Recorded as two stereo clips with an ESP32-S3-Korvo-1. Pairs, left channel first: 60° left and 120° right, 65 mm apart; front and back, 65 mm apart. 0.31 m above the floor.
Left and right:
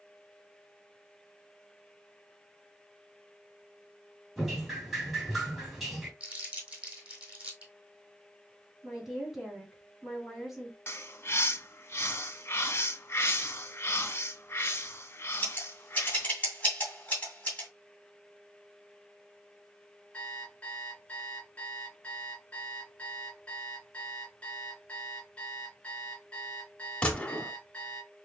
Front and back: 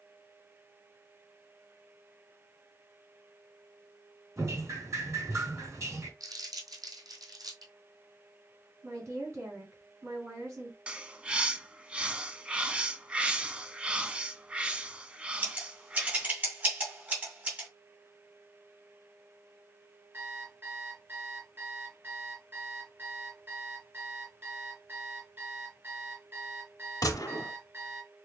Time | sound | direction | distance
4.4 | dripping | 155° left | 2.5 m
6.2 | crumpling | 170° left | 2.5 m
8.8 | a woman speaking | 150° left | 2.5 m
10.9 | a bird | 110° left | 0.6 m
15.4 | scissors | 125° left | 2 m
20.1 | an alarm clock | 125° left | 2.5 m
27.0 | a gunshot | 10° right | 1.4 m